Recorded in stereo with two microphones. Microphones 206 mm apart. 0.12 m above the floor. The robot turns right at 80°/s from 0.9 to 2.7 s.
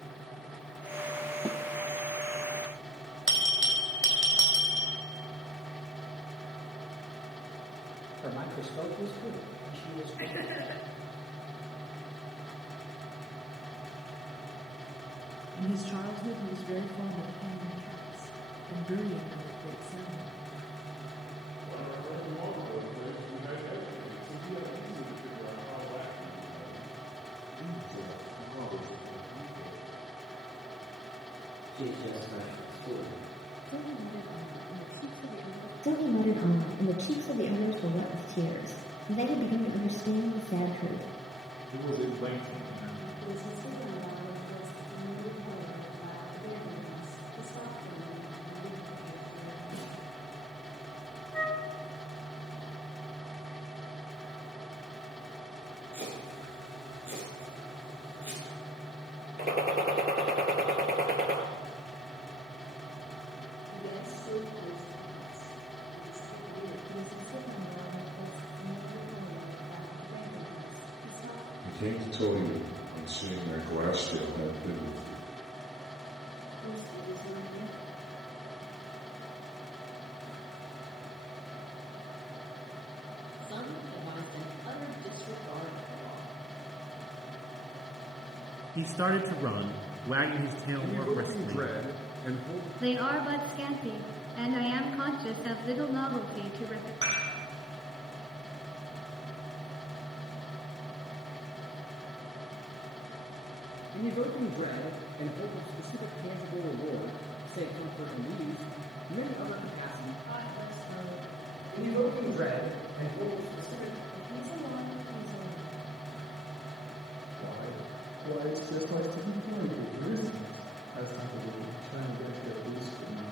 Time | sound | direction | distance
1.4 | a snare drum | 20° right (ahead or behind) | 1.0 m
3.3 | a bell | 70° right (ahead or behind) | 1.3 m
8.2 | a man speaking | 5° left (ahead or behind) | 3.5 m
10.2 | laughter | 10° left (ahead or behind) | 2 m
15.6 | a woman speaking | 5° right (ahead or behind) | 1.3 m
21.6 | a man speaking | 25° right (ahead or behind) | 7 m
27.6 | a man speaking | 55° right (ahead or behind) | 5 m
31.7 | a man speaking | 70° right (ahead or behind) | 6.5 m
33.7 | a woman speaking | 45° left (ahead or behind) | 1.8 m
35.8 | a woman speaking | 35° left (ahead or behind) | 1.5 m
41.7 | a man speaking | 70° right (ahead or behind) | 6 m
43.2 | a woman speaking | 25° left (ahead or behind) | 3 m
49.7 | a snare drum | 80° right | 6.5 m
51.3 | a flute | 10° left (ahead or behind) | 1.5 m
55.9 | chopping | 70° right (ahead or behind) | 4.5 m
59.4 | a gunshot | 50° right (ahead or behind) | 1.6 m
63.7 | a woman speaking | 50° left (ahead or behind) | 3 m
66.9 | a woman speaking | 60° right (ahead or behind) | 3 m
71.6 | a man speaking | 60° right (ahead or behind) | 4 m
76.5 | a man speaking | 60° left (ahead or behind) | 3.5 m
83.4 | a woman speaking | 25° right (ahead or behind) | 3.5 m
88.8 | a man speaking | 15° right (ahead or behind) | 1.1 m
90.8 | a man speaking | centre (ahead or behind) | 1.4 m
92.8 | a woman speaking | 5° right (ahead or behind) | 1.3 m
97.0 | dishes clattering | 30° left (ahead or behind) | 3.5 m
103.9 | a man speaking | 35° left (ahead or behind) | 1.4 m
110.2 | a woman speaking | 70° right (ahead or behind) | 4.5 m
111.7 | a man speaking | 70° right (ahead or behind) | 6 m
114.1 | a woman speaking | 30° right (ahead or behind) | 4.5 m
117.4 | a man speaking | 50° right (ahead or behind) | 5 m